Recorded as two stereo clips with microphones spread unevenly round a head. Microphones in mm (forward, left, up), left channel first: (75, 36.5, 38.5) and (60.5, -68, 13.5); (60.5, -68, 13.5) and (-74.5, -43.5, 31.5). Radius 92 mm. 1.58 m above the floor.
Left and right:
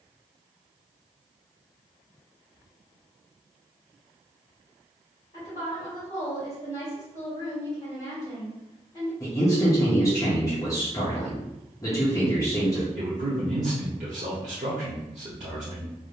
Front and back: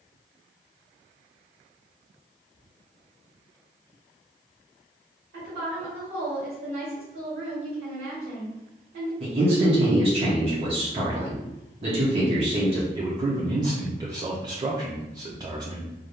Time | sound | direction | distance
5.3 | a woman speaking | 140° left | 1.7 m
9.2 | a man speaking | 130° left | 0.7 m
12.9 | a man speaking | 135° right | 0.5 m